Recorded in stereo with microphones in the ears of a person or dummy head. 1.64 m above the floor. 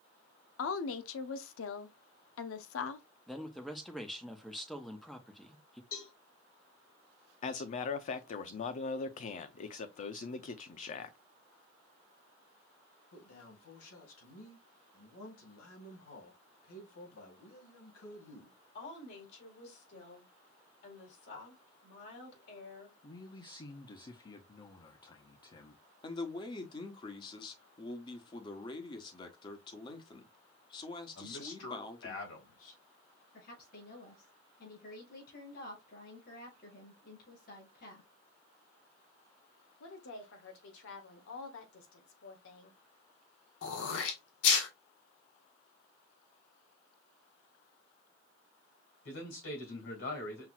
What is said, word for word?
All nature was still, and the soft... Then with the restoration of her stolen property, he... As a matter of fact, there was not another can, except those in the kitchen shack. Put down four shots to me, and one to Lyman Hall, paid for by William Curlew. All nature was still, and the soft, mild air really seemed as if he had known our Tiny Tim. And the way it increases will be for the radius vector to lengthen, so as to sweep out... Mister Adams. Perhaps they know us, and he hurriedly turned off, drawing her after him into a side path. What a day for her to be traveling all that distance, poor thing. She then stated in her diary that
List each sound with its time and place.
0.6 s a woman speaking: 80° left, 0.6 m
3.3 s a man speaking: centre (ahead or behind), 0.7 m
5.9 s a cowbell: 70° left (ahead or behind), 2 m
7.4 s a man speaking: 45° left (ahead or behind), 0.6 m
13.1 s a man speaking: 90° left, 1.9 m
18.8 s a woman speaking: 70° left (ahead or behind), 3 m
23.0 s a man speaking: 25° left (ahead or behind), 0.5 m
26.0 s a man speaking: 30° left (ahead or behind), 1.0 m
31.1 s a man speaking: 75° left (ahead or behind), 2.5 m
33.3 s a woman speaking: 60° left (ahead or behind), 3.5 m
39.8 s a woman speaking: 75° left (ahead or behind), 1.2 m
43.6 s throat clearing: 75° left (ahead or behind), 1.1 m
49.0 s a man speaking: 70° left (ahead or behind), 2 m